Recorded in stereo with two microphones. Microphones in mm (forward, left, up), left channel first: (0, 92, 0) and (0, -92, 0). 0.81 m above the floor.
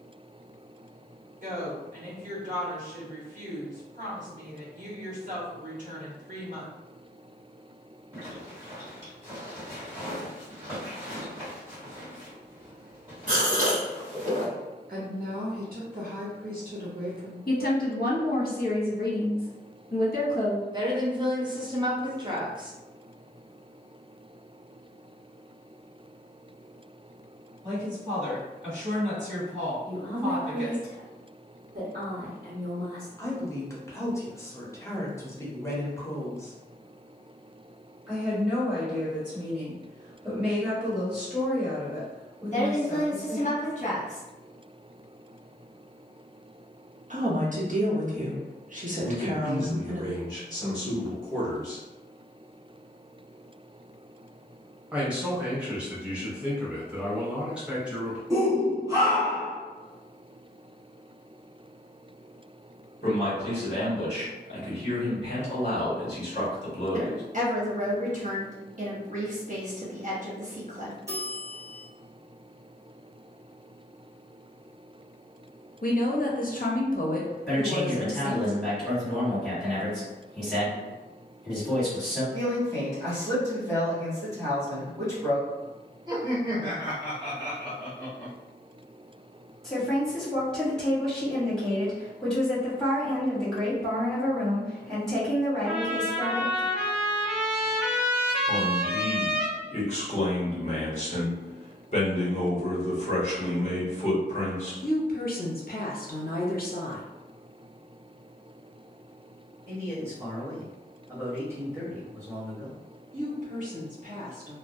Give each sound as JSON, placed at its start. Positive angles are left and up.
{"t": 1.4, "sound": "a woman speaking", "side_deg": -45, "distance_m": 1.1}
{"t": 8.1, "sound": "a zipper", "side_deg": -15, "distance_m": 1.5}
{"t": 13.3, "sound": "a gasp", "side_deg": -45, "distance_m": 1.3}
{"t": 14.9, "sound": "a woman speaking", "side_deg": -60, "distance_m": 0.7}
{"t": 17.5, "sound": "a woman speaking", "side_deg": 55, "distance_m": 0.8}
{"t": 20.7, "sound": "a woman speaking", "side_deg": -25, "distance_m": 0.6}
{"t": 27.6, "sound": "a woman speaking", "side_deg": -10, "distance_m": 1.7}
{"t": 29.8, "sound": "a woman speaking", "side_deg": -55, "distance_m": 1.0}
{"t": 33.2, "sound": "a woman speaking", "side_deg": 15, "distance_m": 0.7}
{"t": 38.1, "sound": "a woman speaking", "side_deg": -5, "distance_m": 1.6}
{"t": 42.5, "sound": "a woman speaking", "side_deg": 40, "distance_m": 1.0}
{"t": 47.1, "sound": "a woman speaking", "side_deg": -45, "distance_m": 0.7}
{"t": 49.0, "sound": "a man speaking", "side_deg": 20, "distance_m": 1.0}
{"t": 54.9, "sound": "a man speaking", "side_deg": -5, "distance_m": 1.0}
{"t": 58.3, "sound": "a shout", "side_deg": -20, "distance_m": 0.8}
{"t": 63.0, "sound": "a man speaking", "side_deg": 45, "distance_m": 1.1}
{"t": 66.9, "sound": "a woman speaking", "side_deg": -45, "distance_m": 0.7}
{"t": 71.1, "sound": "a bell", "side_deg": -15, "distance_m": 1.0}
{"t": 75.8, "sound": "a woman speaking", "side_deg": 50, "distance_m": 0.6}
{"t": 77.5, "sound": "a man speaking", "side_deg": 0, "distance_m": 1.5}
{"t": 82.3, "sound": "a man speaking", "side_deg": 15, "distance_m": 1.4}
{"t": 86.1, "sound": "laughter", "side_deg": -25, "distance_m": 1.2}
{"t": 89.6, "sound": "a woman speaking", "side_deg": 5, "distance_m": 1.4}
{"t": 95.6, "sound": "a trumpet", "side_deg": -5, "distance_m": 0.6}
{"t": 98.5, "sound": "a man speaking", "side_deg": 40, "distance_m": 1.1}
{"t": 104.8, "sound": "a woman speaking", "side_deg": 55, "distance_m": 0.7}
{"t": 109.7, "sound": "a man speaking", "side_deg": -15, "distance_m": 1.5}
{"t": 113.1, "sound": "a woman speaking", "side_deg": -45, "distance_m": 1.2}